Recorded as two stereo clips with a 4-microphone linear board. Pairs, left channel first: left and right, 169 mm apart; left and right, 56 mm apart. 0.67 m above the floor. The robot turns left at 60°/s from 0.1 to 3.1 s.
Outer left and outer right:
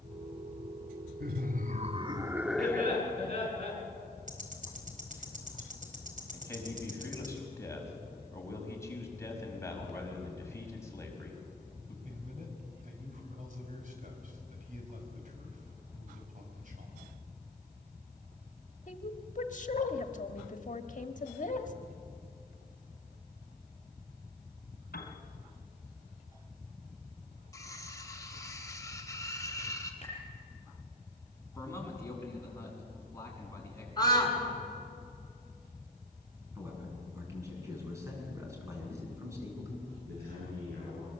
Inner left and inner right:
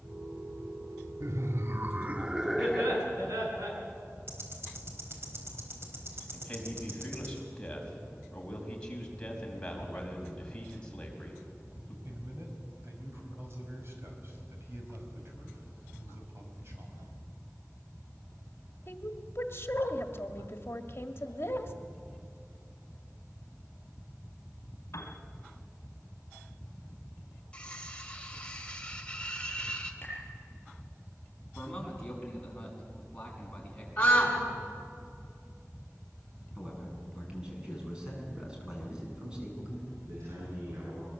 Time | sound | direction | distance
1.2 | laughter | 95° right | 1.1 m
2.6 | laughter | 40° right | 7 m
4.3 | ticking | 50° right (ahead or behind) | 4.5 m
6.3 | a man speaking | 15° left (ahead or behind) | 5 m
12.0 | a man speaking | 50° right (ahead or behind) | 5 m
18.9 | a woman speaking | 50° left (ahead or behind) | 1.6 m
24.9 | a piano | 65° left (ahead or behind) | 2 m
27.5 | cutlery clinking | 20° left (ahead or behind) | 2.0 m
30.0 | tapping | 45° left (ahead or behind) | 7.5 m
31.6 | a man speaking | 15° left (ahead or behind) | 6.5 m
34.0 | a scream | 25° left (ahead or behind) | 6 m
36.5 | a man speaking | 15° right (ahead or behind) | 7.5 m
40.0 | a man speaking | 75° right (ahead or behind) | 8 m